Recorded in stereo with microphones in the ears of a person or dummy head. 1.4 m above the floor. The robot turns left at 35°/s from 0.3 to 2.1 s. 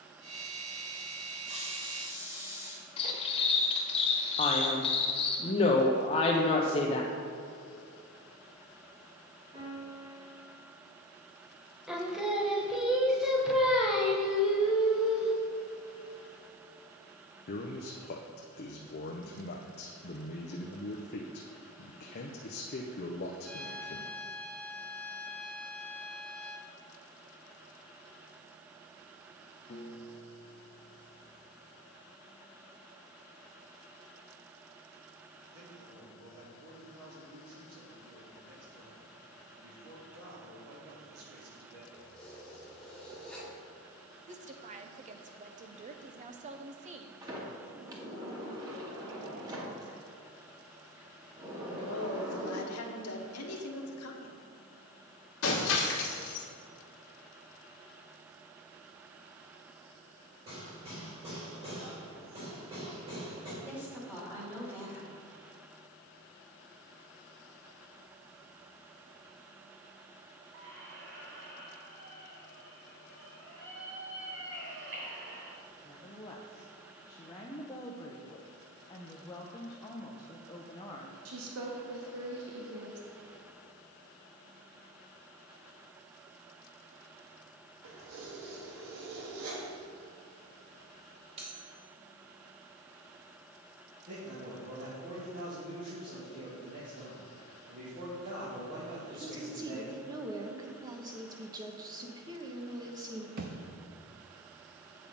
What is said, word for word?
I am. No, I did not say that. I'm gonna be so proud of you. Here in this plight, it is warring tonight, the maiden and your fate. You can't escape your lot, mannequin. Acorn will have forty thousand years in total before the next dawn, before God will wipe out this race altogether. This defiance against flint and dirt is now seldom seen. Lord hadn't done anything of the kind. Yes, Papa, I know that. Nevertheless, she rang the bell bravely, and was welcomed almost with open arms. She spoke with great eagerness. Acorn will have forty thousand new troops on the field at the next dawn, before God will wipe out this race altogether. You can see that nowhere capacity to be judged superior may seem.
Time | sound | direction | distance
1.4 | a hiss | 35° right (ahead or behind) | 1.3 m
3.0 | cutlery clinking | 30° left (ahead or behind) | 1.3 m
4.4 | a man speaking | 35° left (ahead or behind) | 0.8 m
9.5 | a piano | 30° right (ahead or behind) | 2.5 m
11.9 | singing | 5° right (ahead or behind) | 1.0 m
17.5 | a man speaking | 45° left (ahead or behind) | 0.6 m
23.4 | a trumpet | 5° left (ahead or behind) | 0.7 m
29.7 | a piano | 35° left (ahead or behind) | 0.8 m
35.5 | a man speaking | 80° right | 3.5 m
41.9 | keys jangling | centre (ahead or behind) | 3 m
44.3 | a woman speaking | 40° right (ahead or behind) | 0.8 m
47.2 | a sliding door | 20° right (ahead or behind) | 1.8 m
51.6 | a woman speaking | 85° left | 1.3 m
55.4 | breaking glass | 70° left (ahead or behind) | 1.6 m
60.5 | hammering | 25° right (ahead or behind) | 3.5 m
63.6 | a woman speaking | 10° right (ahead or behind) | 2.5 m
70.5 | a squeak | 60° right (ahead or behind) | 2.5 m
75.8 | a woman speaking | 20° left (ahead or behind) | 0.8 m
81.2 | a woman speaking | 75° right (ahead or behind) | 1.2 m
87.8 | keys jangling | 75° right (ahead or behind) | 1.9 m
91.4 | cutlery clinking | 35° right (ahead or behind) | 2.5 m
94.1 | a man speaking | 40° right (ahead or behind) | 2.5 m
99.1 | a woman speaking | 25° right (ahead or behind) | 1.1 m
103.4 | a thud | 40° right (ahead or behind) | 0.8 m